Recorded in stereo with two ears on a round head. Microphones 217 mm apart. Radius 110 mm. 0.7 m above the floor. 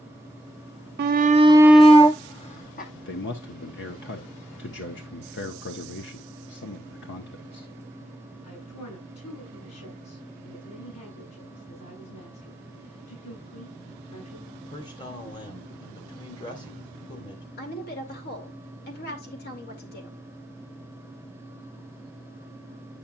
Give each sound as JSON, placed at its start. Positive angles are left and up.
{"t": 1.0, "sound": "a shout", "side_deg": -45, "distance_m": 0.8}
{"t": 3.0, "sound": "a man speaking", "side_deg": 50, "distance_m": 1.1}
{"t": 8.4, "sound": "a woman speaking", "side_deg": 80, "distance_m": 7.0}
{"t": 14.5, "sound": "a man speaking", "side_deg": 20, "distance_m": 2.5}
{"t": 17.6, "sound": "a woman speaking", "side_deg": 40, "distance_m": 2.0}